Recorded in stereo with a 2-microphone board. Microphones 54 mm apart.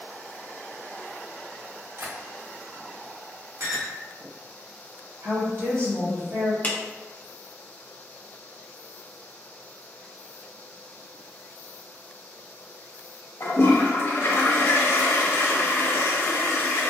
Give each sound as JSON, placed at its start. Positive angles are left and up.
{"t": 2.0, "sound": "tapping", "side_deg": -55, "distance_m": 1.7}
{"t": 3.6, "sound": "a clink", "side_deg": -50, "distance_m": 0.8}
{"t": 5.2, "sound": "a woman speaking", "side_deg": -55, "distance_m": 1.7}
{"t": 6.6, "sound": "a clap", "side_deg": 30, "distance_m": 0.5}
{"t": 13.4, "sound": "a toilet flushing", "side_deg": 55, "distance_m": 0.7}